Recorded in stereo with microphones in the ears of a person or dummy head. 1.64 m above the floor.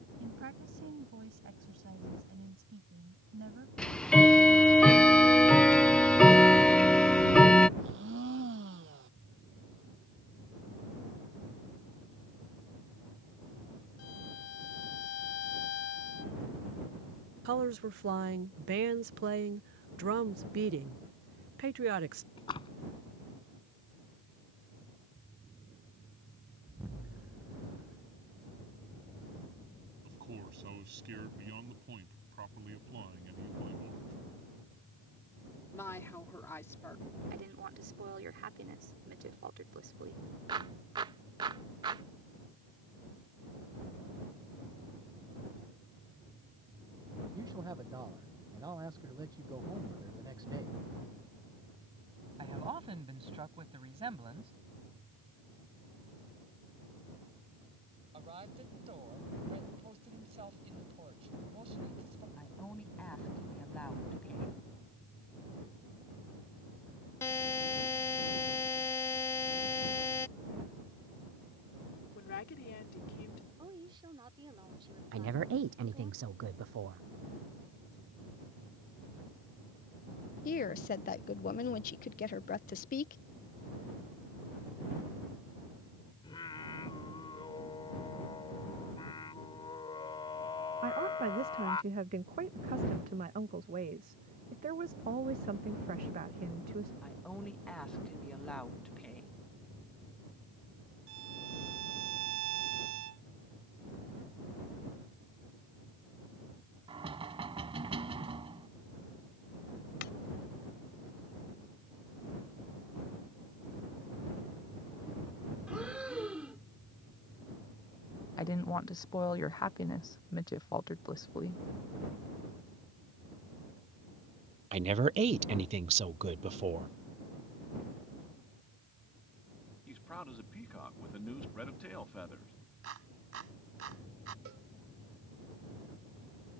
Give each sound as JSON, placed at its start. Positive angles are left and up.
{"t": 0.2, "sound": "a woman speaking", "side_deg": -75}
{"t": 3.8, "sound": "ticking", "side_deg": 10}
{"t": 7.8, "sound": "a blender", "side_deg": -70}
{"t": 14.0, "sound": "a violin", "side_deg": 70}
{"t": 17.4, "sound": "a woman speaking", "side_deg": -55}
{"t": 22.4, "sound": "a splash", "side_deg": 25}
{"t": 26.7, "sound": "an explosion", "side_deg": -10}
{"t": 30.0, "sound": "a man speaking", "side_deg": -65}
{"t": 35.7, "sound": "a woman speaking", "side_deg": 15}
{"t": 37.3, "sound": "a woman speaking", "side_deg": -55}
{"t": 40.5, "sound": "a clap", "side_deg": -25}
{"t": 47.3, "sound": "a man speaking", "side_deg": -20}
{"t": 52.4, "sound": "a man speaking", "side_deg": -30}
{"t": 58.1, "sound": "a man speaking", "side_deg": -35}
{"t": 62.4, "sound": "a woman speaking", "side_deg": 5}
{"t": 67.2, "sound": "a buzzer", "side_deg": 15}
{"t": 72.2, "sound": "a woman speaking", "side_deg": 50}
{"t": 73.6, "sound": "a woman speaking", "side_deg": -25}
{"t": 75.1, "sound": "a woman speaking", "side_deg": -70}
{"t": 80.5, "sound": "a woman speaking", "side_deg": 50}
{"t": 86.2, "sound": "singing", "side_deg": 20}
{"t": 90.8, "sound": "a woman speaking", "side_deg": -40}
{"t": 97.0, "sound": "a woman speaking", "side_deg": 0}
{"t": 101.1, "sound": "a violin", "side_deg": -70}
{"t": 106.9, "sound": "knocking", "side_deg": -25}
{"t": 110.0, "sound": "a ringtone", "side_deg": 50}
{"t": 115.7, "sound": "breathing", "side_deg": -10}
{"t": 118.4, "sound": "a woman speaking", "side_deg": 15}
{"t": 124.7, "sound": "a woman speaking", "side_deg": -35}
{"t": 129.9, "sound": "a man speaking", "side_deg": 5}
{"t": 132.8, "sound": "a clap", "side_deg": -85}
{"t": 134.4, "sound": "a cowbell", "side_deg": -60}